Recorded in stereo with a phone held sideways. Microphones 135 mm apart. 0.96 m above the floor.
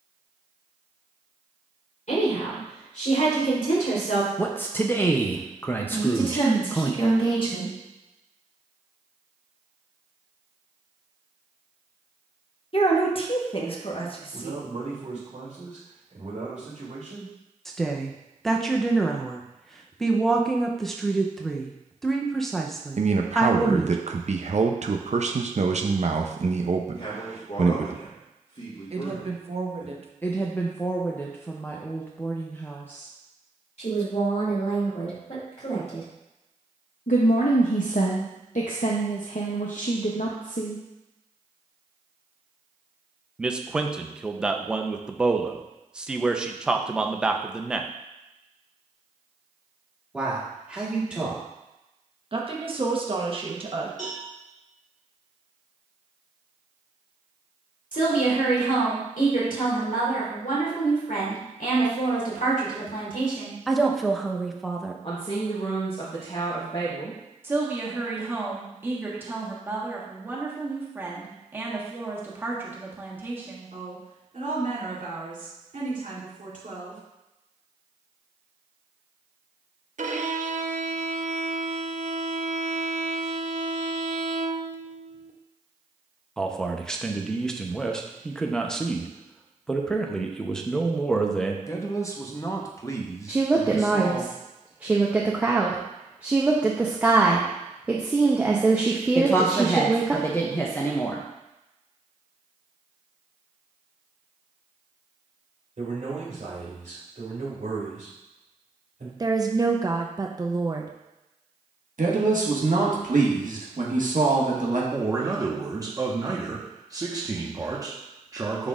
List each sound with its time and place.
2.1 s a woman speaking: 70° left (ahead or behind), 3.5 m
4.4 s a man speaking: 15° left (ahead or behind), 0.5 m
5.9 s a woman speaking: 40° left (ahead or behind), 1.9 m
12.7 s a woman speaking: 45° left (ahead or behind), 1.0 m
14.3 s a man speaking: 55° right (ahead or behind), 3 m
17.6 s a woman speaking: 5° left (ahead or behind), 0.5 m
23.0 s a man speaking: 55° right (ahead or behind), 0.5 m
26.9 s a man speaking: 50° left (ahead or behind), 1.6 m
28.9 s a woman speaking: 50° right (ahead or behind), 0.9 m
30.2 s a woman speaking: 15° left (ahead or behind), 0.6 m
33.8 s a woman speaking: 55° left (ahead or behind), 2.5 m
37.1 s a woman speaking: 70° left (ahead or behind), 0.6 m
43.4 s a man speaking: 5° right (ahead or behind), 0.6 m
50.1 s a man speaking: 10° right (ahead or behind), 2 m
52.3 s a woman speaking: 40° right (ahead or behind), 1.1 m
54.0 s a cowbell: 70° right (ahead or behind), 2.5 m
57.9 s a woman speaking: 80° left, 2.5 m
63.7 s a woman speaking: centre (ahead or behind), 0.7 m
65.0 s a woman speaking: 45° left (ahead or behind), 1.1 m
67.4 s a woman speaking: 15° right (ahead or behind), 1.3 m
73.7 s a woman speaking: 75° right (ahead or behind), 3 m
80.0 s a violin: 70° right (ahead or behind), 0.6 m
86.4 s a man speaking: 5° left (ahead or behind), 0.7 m
91.7 s a man speaking: 25° left (ahead or behind), 0.9 m
93.3 s a woman speaking: 10° right (ahead or behind), 0.6 m
99.2 s a woman speaking: 15° left (ahead or behind), 0.6 m
105.8 s a man speaking: 70° right (ahead or behind), 2.5 m
109.2 s a woman speaking: 25° right (ahead or behind), 0.6 m
112.0 s a man speaking: 70° right (ahead or behind), 1.5 m
114.9 s a man speaking: 25° right (ahead or behind), 0.9 m